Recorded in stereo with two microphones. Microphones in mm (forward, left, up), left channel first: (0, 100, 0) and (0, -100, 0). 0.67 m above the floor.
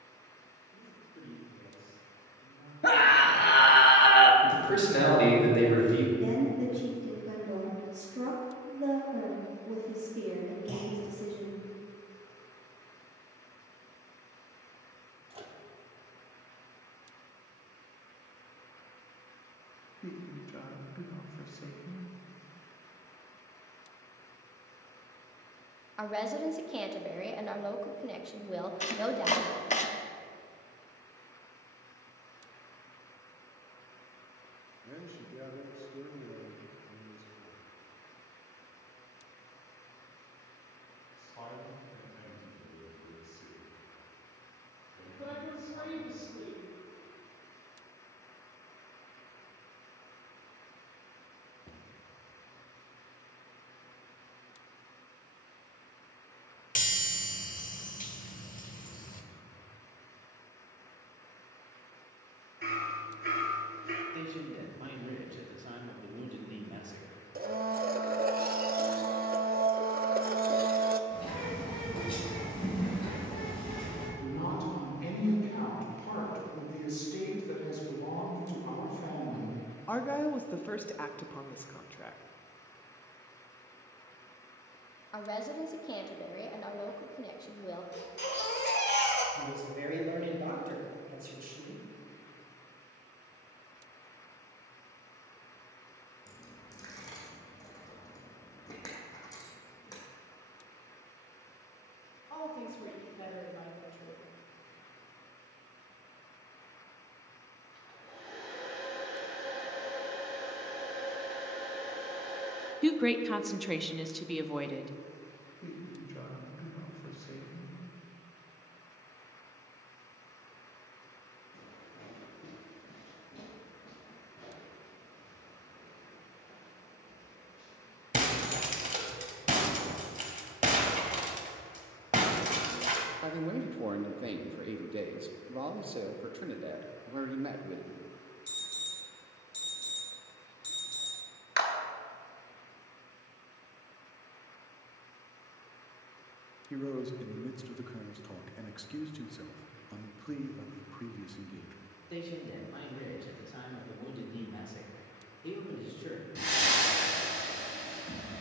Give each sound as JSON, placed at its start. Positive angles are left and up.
{"t": 0.7, "sound": "a man speaking", "side_deg": 50, "distance_m": 2.0}
{"t": 2.8, "sound": "a scream", "side_deg": 55, "distance_m": 1.2}
{"t": 4.4, "sound": "a man speaking", "side_deg": 65, "distance_m": 2.5}
{"t": 6.1, "sound": "a woman speaking", "side_deg": -35, "distance_m": 1.4}
{"t": 10.7, "sound": "a clunk", "side_deg": -30, "distance_m": 3.5}
{"t": 15.3, "sound": "a microwave", "side_deg": -30, "distance_m": 1.0}
{"t": 20.0, "sound": "a man speaking", "side_deg": 15, "distance_m": 1.3}
{"t": 26.0, "sound": "a woman speaking", "side_deg": -5, "distance_m": 0.9}
{"t": 28.8, "sound": "chopping", "side_deg": 35, "distance_m": 0.6}
{"t": 34.8, "sound": "a man speaking", "side_deg": -15, "distance_m": 1.1}
{"t": 41.2, "sound": "a man speaking", "side_deg": 15, "distance_m": 3.5}
{"t": 45.2, "sound": "a woman speaking", "side_deg": 20, "distance_m": 4.0}
{"t": 51.7, "sound": "a cupboard door", "side_deg": 25, "distance_m": 0.7}
{"t": 56.8, "sound": "a chime", "side_deg": 40, "distance_m": 0.8}
{"t": 62.6, "sound": "hammering", "side_deg": -50, "distance_m": 1.9}
{"t": 64.1, "sound": "a man speaking", "side_deg": -40, "distance_m": 1.4}
{"t": 67.3, "sound": "a blender", "side_deg": -50, "distance_m": 0.5}
{"t": 71.1, "sound": "a bird", "side_deg": 25, "distance_m": 3.5}
{"t": 74.2, "sound": "a woman speaking", "side_deg": 55, "distance_m": 2.5}
{"t": 79.9, "sound": "a woman speaking", "side_deg": 10, "distance_m": 0.5}
{"t": 85.1, "sound": "a woman speaking", "side_deg": 20, "distance_m": 0.9}
{"t": 87.9, "sound": "a baby crying", "side_deg": 60, "distance_m": 1.4}
{"t": 89.3, "sound": "a man speaking", "side_deg": -45, "distance_m": 3.0}
{"t": 96.3, "sound": "a dropped coin", "side_deg": 20, "distance_m": 2.5}
{"t": 102.3, "sound": "a woman speaking", "side_deg": 30, "distance_m": 2.0}
{"t": 107.8, "sound": "a hair dryer", "side_deg": 0, "distance_m": 3.0}
{"t": 112.8, "sound": "a woman speaking", "side_deg": 0, "distance_m": 0.5}
{"t": 115.6, "sound": "a man speaking", "side_deg": 15, "distance_m": 2.0}
{"t": 121.5, "sound": "footsteps", "side_deg": 55, "distance_m": 2.5}
{"t": 128.1, "sound": "breaking glass", "side_deg": -40, "distance_m": 1.2}
{"t": 133.2, "sound": "a man speaking", "side_deg": -30, "distance_m": 0.7}
{"t": 138.5, "sound": "an alarm", "side_deg": 25, "distance_m": 3.0}
{"t": 141.6, "sound": "a clap", "side_deg": 60, "distance_m": 0.9}
{"t": 146.7, "sound": "a man speaking", "side_deg": 0, "distance_m": 0.7}
{"t": 152.1, "sound": "a man speaking", "side_deg": 25, "distance_m": 1.8}
{"t": 156.3, "sound": "breathing", "side_deg": 60, "distance_m": 1.5}